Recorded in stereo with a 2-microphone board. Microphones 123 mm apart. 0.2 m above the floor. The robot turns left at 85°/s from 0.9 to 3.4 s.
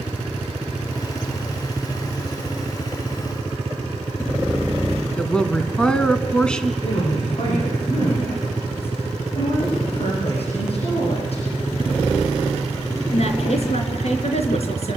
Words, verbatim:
It will require a portion. In that case, we'll have to pay for his whistle, sir.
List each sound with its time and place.
5.2 s a woman speaking: 5° left (ahead or behind), 1.8 m
6.8 s a woman speaking: 55° left (ahead or behind), 10 m
13.1 s a woman speaking: 60° left (ahead or behind), 3.5 m